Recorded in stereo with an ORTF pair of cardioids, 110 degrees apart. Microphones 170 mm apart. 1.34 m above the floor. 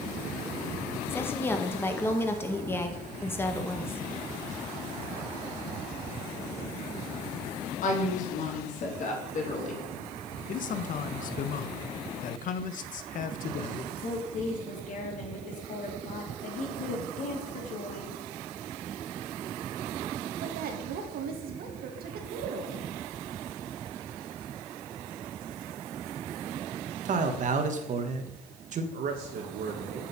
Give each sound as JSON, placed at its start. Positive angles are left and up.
{"t": 1.1, "sound": "a woman speaking", "azimuth_deg": 15, "distance_m": 1.5}
{"t": 7.8, "sound": "a woman speaking", "azimuth_deg": 50, "distance_m": 3.5}
{"t": 10.5, "sound": "a man speaking", "azimuth_deg": 55, "distance_m": 1.1}
{"t": 14.0, "sound": "a woman speaking", "azimuth_deg": 50, "distance_m": 3.5}
{"t": 20.4, "sound": "a woman speaking", "azimuth_deg": -65, "distance_m": 1.7}
{"t": 27.1, "sound": "a man speaking", "azimuth_deg": -50, "distance_m": 1.5}
{"t": 28.9, "sound": "a man speaking", "azimuth_deg": -65, "distance_m": 1.8}